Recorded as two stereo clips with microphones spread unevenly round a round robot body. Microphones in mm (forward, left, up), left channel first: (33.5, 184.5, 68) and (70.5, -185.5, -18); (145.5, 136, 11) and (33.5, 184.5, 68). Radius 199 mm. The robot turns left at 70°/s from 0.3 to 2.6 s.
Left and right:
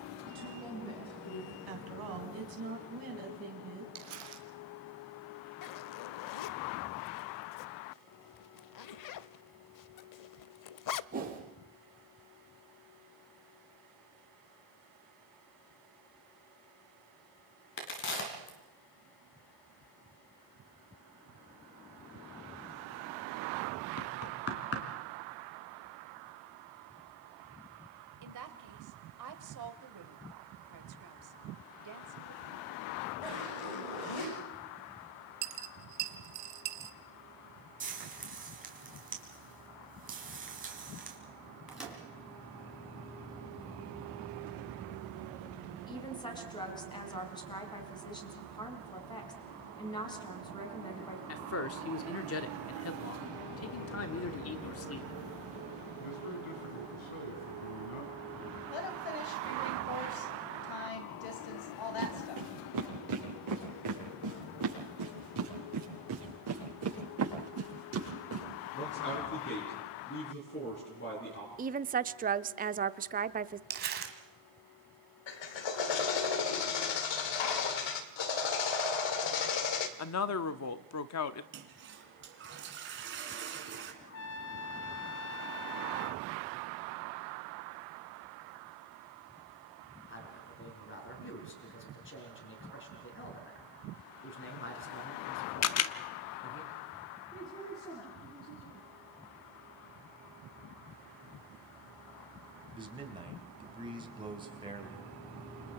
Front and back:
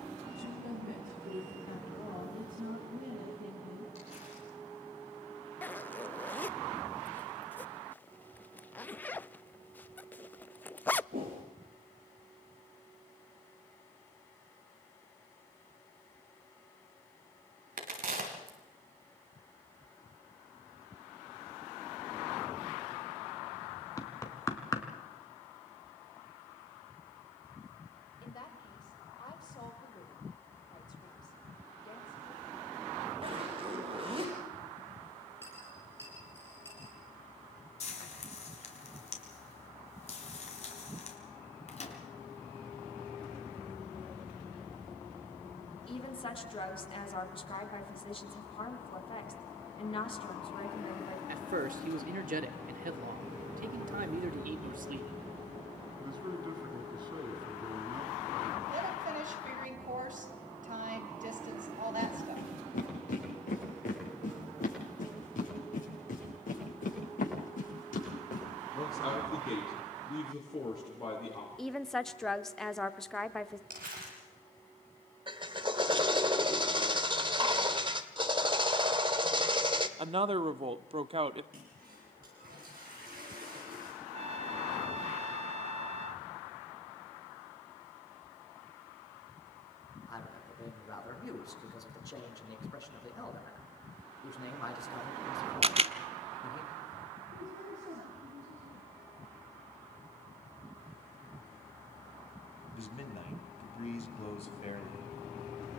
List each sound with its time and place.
0.3 s a woman speaking: 140° right, 7.5 m; by 1.6 s 130° left, 7.5 m
1.7 s a woman speaking: 85° right, 3.5 m; by 3.9 s 150° right, 3.5 m
4.0 s crumpling: 90° right, 3.5 m
5.6 s a zipper: 65° left, 0.5 m
11.1 s a whoosh: 155° right, 3.5 m
17.8 s a crack: 160° left, 3.5 m
24.0 s knocking: 40° left, 3.5 m
28.2 s a woman speaking: 65° right, 2.5 m
33.2 s a zipper: 110° left, 7.5 m
35.4 s a dropped coin: 105° right, 1.7 m
37.8 s frying: 20° right, 4 m
41.7 s a microwave: straight ahead, 4.5 m
45.9 s a woman speaking: 15° left, 4.5 m
51.3 s a man speaking: 155° left, 1.1 m
56.0 s a man speaking: 95° left, 5 m
58.7 s a woman speaking: 135° left, 3.5 m
62.0 s footsteps: 50° right, 6.5 m; by 68.4 s 30° right, 9 m
68.7 s a man speaking: 35° left, 6.5 m
71.6 s a woman speaking: 65° right, 0.8 m
73.7 s crumpling: 150° right, 1.9 m
75.3 s a drill: 95° left, 2.0 m
80.0 s a woman speaking: 105° left, 0.8 m
81.5 s a toilet flushing: 145° right, 2 m
84.0 s a trumpet: 140° left, 0.9 m
90.1 s a man speaking: 35° left, 5 m
95.6 s a camera shutter: 115° left, 0.8 m
97.3 s a man speaking: straight behind, 4.5 m
102.7 s a man speaking: 10° right, 3.5 m